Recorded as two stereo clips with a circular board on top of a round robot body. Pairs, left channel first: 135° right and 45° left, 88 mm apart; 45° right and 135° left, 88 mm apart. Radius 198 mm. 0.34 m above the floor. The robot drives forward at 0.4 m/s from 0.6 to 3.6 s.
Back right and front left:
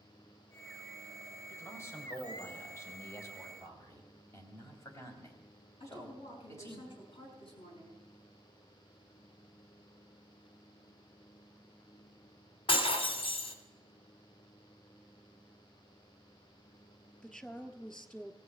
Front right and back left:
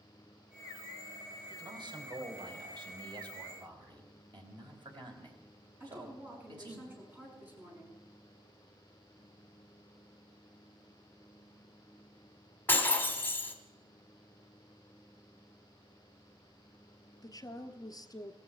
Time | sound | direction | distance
1.5 | a man speaking | 165° left | 3 m
5.8 | a woman speaking | 155° right | 5 m
12.7 | breaking glass | 115° right | 1.7 m
17.2 | a woman speaking | 60° right | 1.7 m